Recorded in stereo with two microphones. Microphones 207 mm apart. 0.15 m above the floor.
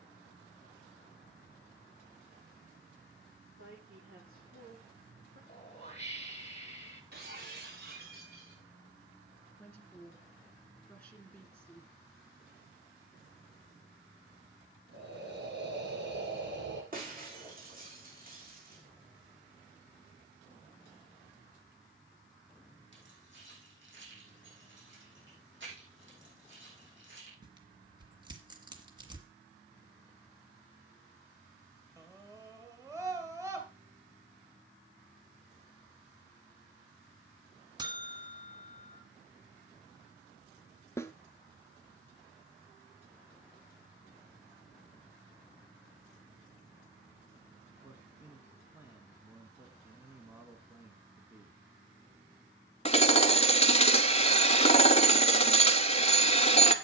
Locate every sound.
3.6 s a woman speaking: 80° right, 7.5 m
5.5 s a whoosh: 35° left (ahead or behind), 2 m
7.1 s breaking glass: 50° right (ahead or behind), 4 m
9.6 s a woman speaking: 5° left (ahead or behind), 2 m
14.9 s breathing: 55° right (ahead or behind), 3 m
16.9 s breaking glass: 45° right (ahead or behind), 4.5 m
22.9 s keys jangling: 65° right (ahead or behind), 5.5 m
27.4 s tearing paper: 20° right (ahead or behind), 1.8 m
32.0 s a scream: 15° right (ahead or behind), 2.5 m
37.8 s a buzzer: 20° right (ahead or behind), 1.8 m
41.0 s a snare drum: 10° left (ahead or behind), 0.7 m
47.8 s a man speaking: 10° right (ahead or behind), 1.1 m
52.9 s hammering: 30° left (ahead or behind), 0.7 m